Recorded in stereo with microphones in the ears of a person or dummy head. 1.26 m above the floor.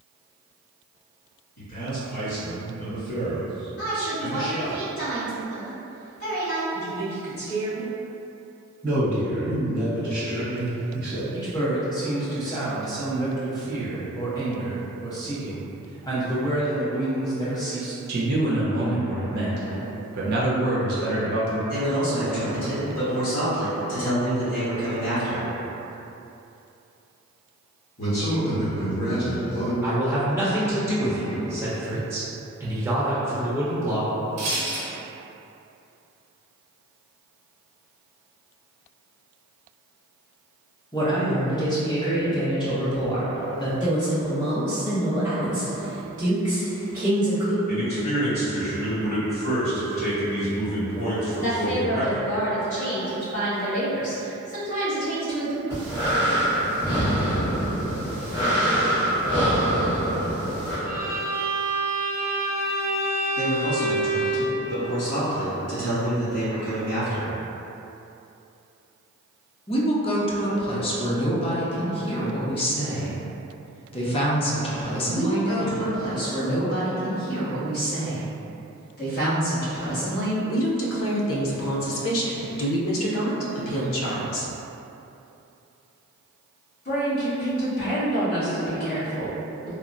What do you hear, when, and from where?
1.6 s a man speaking: 75° left (ahead or behind), 2.0 m
3.8 s a woman speaking: 45° left (ahead or behind), 1.1 m
6.7 s a woman speaking: 45° left (ahead or behind), 1.7 m
8.8 s a man speaking: 15° left (ahead or behind), 1.2 m
11.3 s a man speaking: 15° left (ahead or behind), 0.6 m
18.1 s a man speaking: 55° right (ahead or behind), 0.6 m
21.7 s a man speaking: 65° left (ahead or behind), 2.0 m
28.0 s a man speaking: 60° left (ahead or behind), 1.0 m
29.8 s a man speaking: 15° right (ahead or behind), 0.8 m
34.4 s a rattle: 40° right (ahead or behind), 0.7 m
40.9 s a man speaking: 20° left (ahead or behind), 0.7 m
43.8 s a woman speaking: 10° right (ahead or behind), 0.9 m
47.7 s a man speaking: 45° left (ahead or behind), 1.9 m
51.4 s a woman speaking: 60° left (ahead or behind), 1.4 m
55.7 s breathing: 45° left (ahead or behind), 1.6 m
60.9 s a violin: 60° right (ahead or behind), 0.9 m
63.4 s a man speaking: 80° left, 1.8 m
69.7 s a woman speaking: 30° left (ahead or behind), 0.6 m
75.1 s a woman speaking: 45° left (ahead or behind), 1.2 m
80.4 s a woman speaking: 80° left, 0.7 m
86.8 s a woman speaking: 45° left (ahead or behind), 1.2 m